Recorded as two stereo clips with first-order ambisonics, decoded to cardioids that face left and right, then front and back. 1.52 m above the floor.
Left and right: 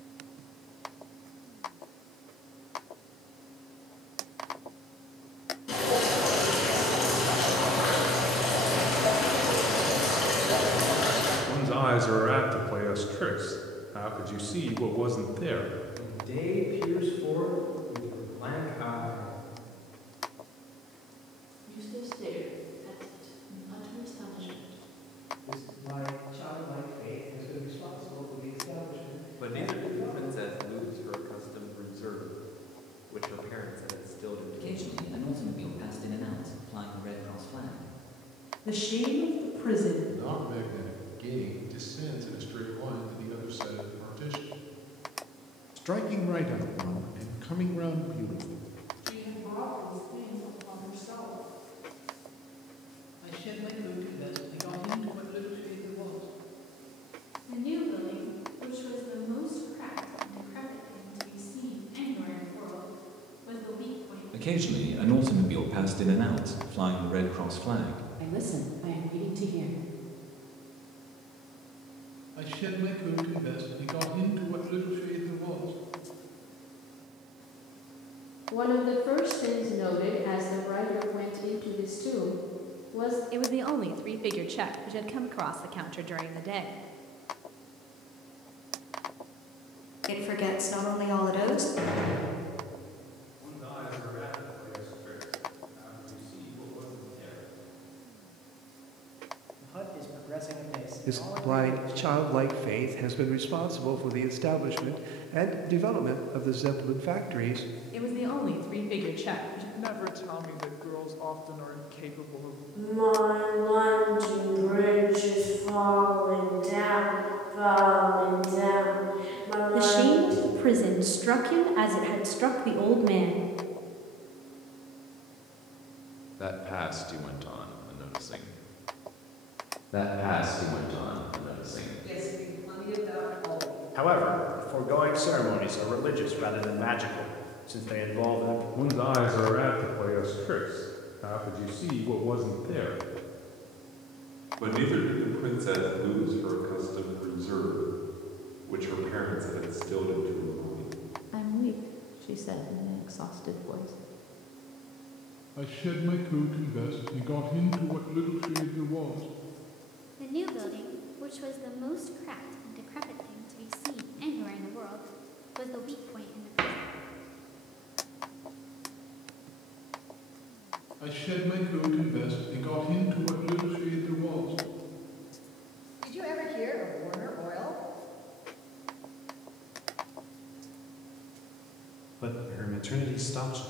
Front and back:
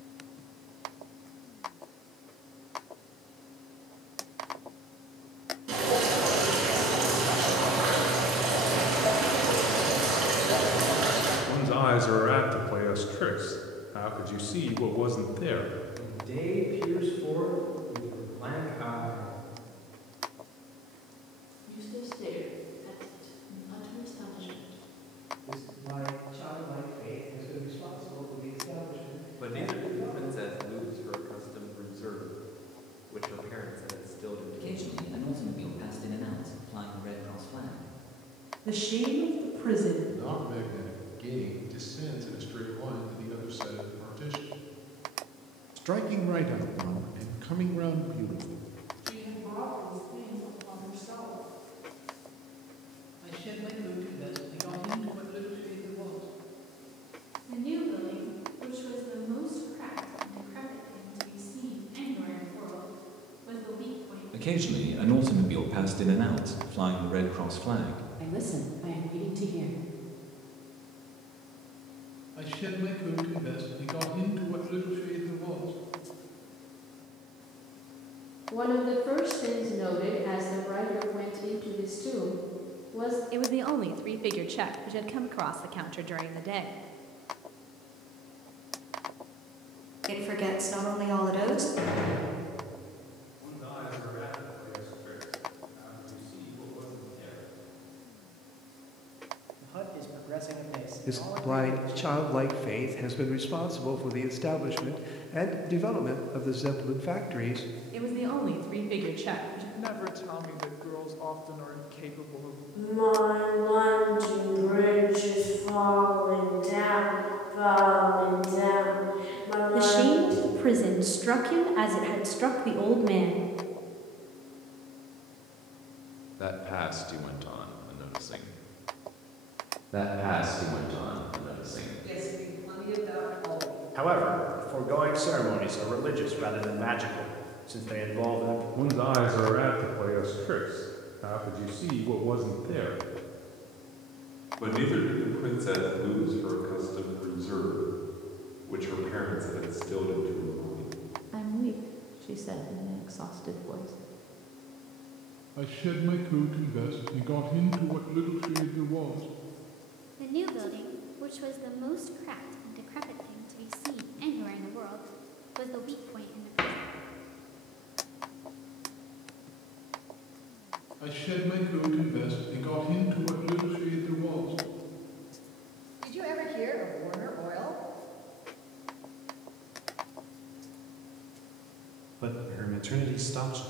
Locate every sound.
5.7 s dripping: 135° left, 3.5 m
11.5 s a man speaking: 10° right, 0.9 m
16.0 s a man speaking: 100° left, 2.5 m
21.7 s a woman speaking: 5° right, 2.5 m
25.5 s a man speaking: 110° left, 2 m
29.4 s a man speaking: 65° left, 1.4 m
34.5 s a man speaking: 40° left, 1.6 m
38.6 s a woman speaking: 140° left, 1.9 m
40.1 s a man speaking: 115° right, 1.5 m
45.8 s a man speaking: 160° left, 0.9 m
49.0 s a woman speaking: 100° left, 3 m
53.2 s a man speaking: 95° left, 2 m
57.5 s a woman speaking: 110° left, 3 m
64.3 s a man speaking: 135° right, 1.0 m
68.2 s a woman speaking: 110° right, 1.3 m
72.4 s a man speaking: 75° right, 1.3 m
78.5 s a woman speaking: 75° left, 1.0 m
83.3 s a woman speaking: 140° right, 0.5 m
90.1 s a woman speaking: 110° left, 1.4 m
91.8 s a gunshot: 25° left, 1.9 m
93.4 s a man speaking: 20° left, 3.5 m
99.6 s a man speaking: 165° right, 1.3 m
101.1 s a man speaking: 75° right, 0.7 m
107.9 s a woman speaking: 135° left, 1.1 m
109.8 s a woman speaking: 50° left, 0.7 m
112.8 s singing: 5° right, 3 m
119.7 s a woman speaking: 115° right, 1.1 m
126.4 s a man speaking: 15° left, 0.7 m
129.9 s a man speaking: 120° left, 1.1 m
132.0 s a woman speaking: 155° left, 3.5 m
133.9 s a man speaking: 105° left, 1.2 m
138.8 s a man speaking: 140° left, 0.6 m
144.6 s a man speaking: 70° right, 2.0 m
151.3 s a woman speaking: 100° left, 0.6 m
155.6 s a man speaking: 165° left, 0.6 m
160.2 s a woman speaking: 175° right, 0.8 m
166.6 s a cupboard door: 55° right, 0.6 m
171.0 s a man speaking: 30° left, 1.9 m
176.0 s a woman speaking: 160° left, 1.2 m
182.2 s a man speaking: 155° left, 1.3 m